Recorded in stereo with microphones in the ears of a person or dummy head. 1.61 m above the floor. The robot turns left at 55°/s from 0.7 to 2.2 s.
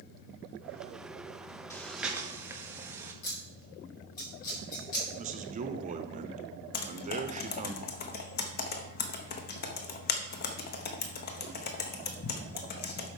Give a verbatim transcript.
Missus Gilroy went, and there she found me.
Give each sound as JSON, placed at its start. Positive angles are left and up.
{"t": 1.7, "sound": "breathing", "side_deg": 10, "distance_m": 1.1}
{"t": 3.2, "sound": "scissors", "side_deg": 45, "distance_m": 2.0}
{"t": 5.2, "sound": "a man speaking", "side_deg": -30, "distance_m": 0.6}
{"t": 6.7, "sound": "typing on a keyboard", "side_deg": 50, "distance_m": 0.8}